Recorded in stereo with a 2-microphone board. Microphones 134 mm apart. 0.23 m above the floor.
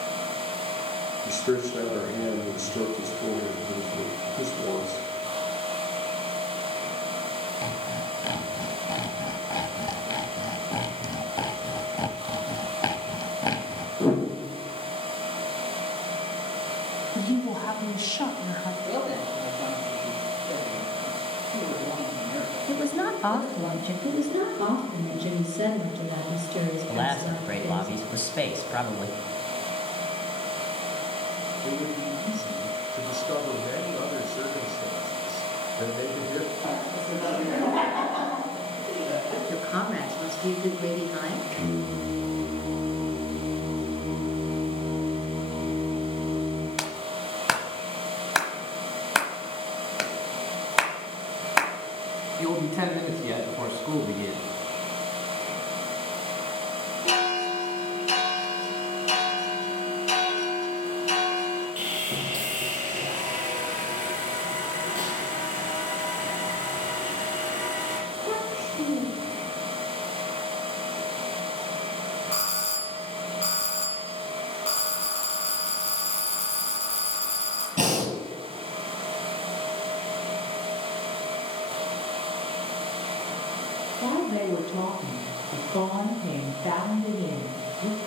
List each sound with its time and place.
1.2 s a man speaking: 20° left (ahead or behind), 3 m
7.6 s sawing: 30° left (ahead or behind), 0.7 m
14.0 s a whoosh: 15° left (ahead or behind), 3 m
17.1 s a woman speaking: 30° left (ahead or behind), 1.2 m
18.8 s a man speaking: 25° left (ahead or behind), 5 m
22.7 s a woman speaking: 15° left (ahead or behind), 0.9 m
24.0 s a woman speaking: 55° right (ahead or behind), 3 m
26.9 s a man speaking: 15° left (ahead or behind), 1.3 m
31.6 s a man speaking: 25° left (ahead or behind), 2 m
36.6 s laughter: 5° left (ahead or behind), 5.5 m
39.5 s a woman speaking: 10° left (ahead or behind), 3 m
41.5 s singing: 75° right (ahead or behind), 4 m
46.8 s a clap: 5° right (ahead or behind), 1.4 m
52.4 s a man speaking: 20° right (ahead or behind), 1.7 m
57.0 s a bell: 60° left (ahead or behind), 2 m
61.8 s sawing: 80° right, 2.5 m
68.1 s a child speaking: 5° left (ahead or behind), 5 m
72.3 s a doorbell: 55° left (ahead or behind), 2.5 m
77.8 s breathing: 70° right (ahead or behind), 5 m
84.0 s a woman speaking: 50° left (ahead or behind), 3 m